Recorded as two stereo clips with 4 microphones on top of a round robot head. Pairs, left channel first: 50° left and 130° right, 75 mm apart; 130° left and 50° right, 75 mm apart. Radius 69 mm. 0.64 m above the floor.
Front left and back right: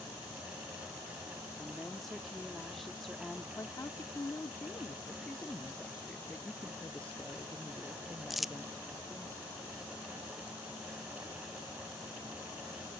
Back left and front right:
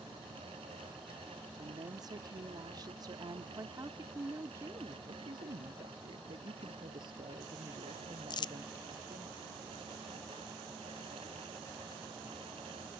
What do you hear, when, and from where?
1.6 s a woman speaking: 35° right
3.6 s a woman speaking: 5° right
5.1 s a man speaking: 25° right
8.3 s crumpling: 140° left